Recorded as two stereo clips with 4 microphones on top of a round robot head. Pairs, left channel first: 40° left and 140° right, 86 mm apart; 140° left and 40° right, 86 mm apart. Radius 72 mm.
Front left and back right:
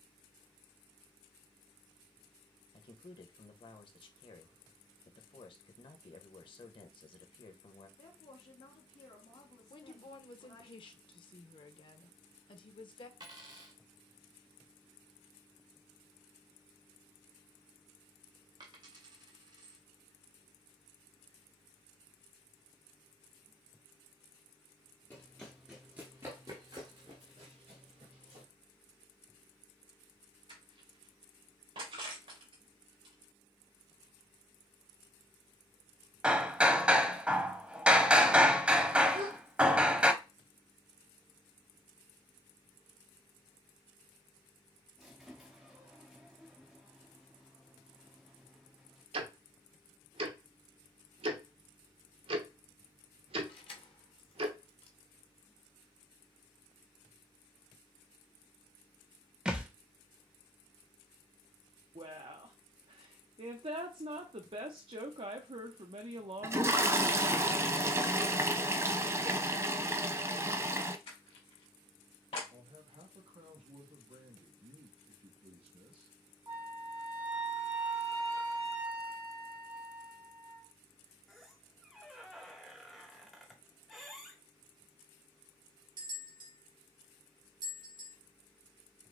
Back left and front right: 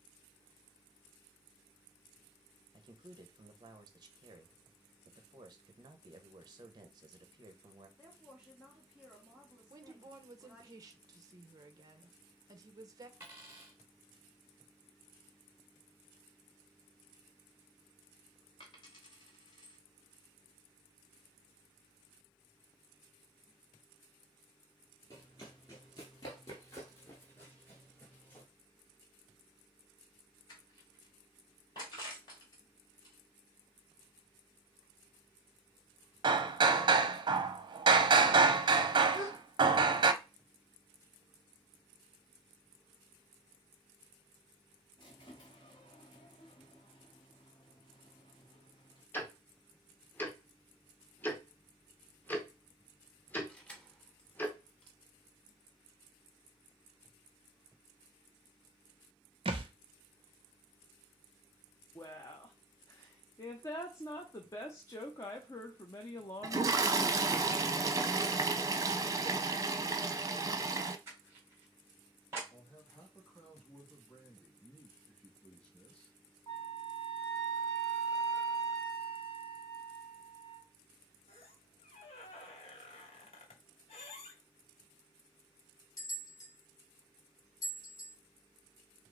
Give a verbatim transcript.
I concluded from the flowers that she carried that the forest could not be everywhere so dense as it appeared from where... Therefore should not appear a marvelous thing. Winterbourne was impatient to see her again, and he was vexed. Well, if that's not the best joke I've heard for many a long time. I'll have half a crown's worth of brandy. Neat, if you please, miss.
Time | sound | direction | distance
2.7 | a man speaking | 5° left | 0.9 m
8.0 | a woman speaking | 40° left | 1.2 m
9.7 | a woman speaking | 10° left | 0.8 m
13.2 | a dropped coin | 110° right | 1.1 m
18.6 | a dropped coin | straight behind | 0.9 m
25.1 | running footsteps | 100° left | 1.2 m
30.5 | crushing | 170° right | 2 m
36.2 | hammering | 65° right | 0.6 m
39.1 | a gasp | 160° right | 2.5 m
45.0 | a squeak | 130° left | 0.7 m
49.1 | ticking | 145° right | 0.9 m
53.5 | keys jangling | 65° left | 0.8 m
59.5 | a thud | 60° right | 0.6 m
62.0 | a woman speaking | 165° right | 0.7 m
66.4 | a toilet flushing | 85° right | 0.7 m
71.1 | crushing | 25° left | 1.9 m
72.5 | a man speaking | 135° right | 1.5 m
76.5 | a flute | 170° left | 0.5 m
81.3 | a squeak | 130° left | 0.8 m
86.0 | a bell | 170° right | 2 m